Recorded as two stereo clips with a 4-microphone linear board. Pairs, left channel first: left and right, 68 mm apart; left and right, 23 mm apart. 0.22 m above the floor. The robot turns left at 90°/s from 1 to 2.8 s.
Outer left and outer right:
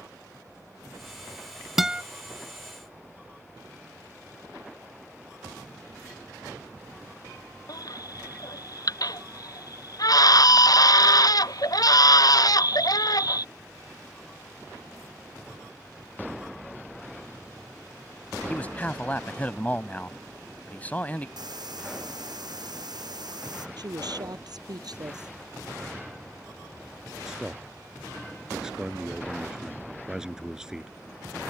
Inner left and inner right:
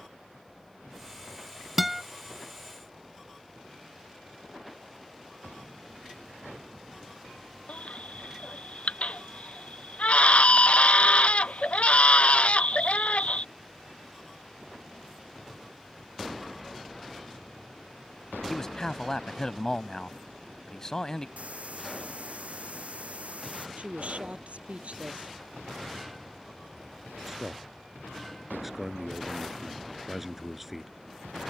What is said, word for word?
He was half a lap ahead of them all now, but he saw Andy. She was shocked, speechless. Stop, exclaimed the old Englishman, rising to his feet.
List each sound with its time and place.
1.8 s a guitar: centre (ahead or behind); by 2.0 s 20° right (ahead or behind)
7.7 s a baby crying: 70° left (ahead or behind)
18.5 s a man speaking: 25° left (ahead or behind)
21.4 s a hiss: 85° right
23.8 s a woman speaking: 75° right (ahead or behind)
27.3 s a man speaking: 10° right (ahead or behind)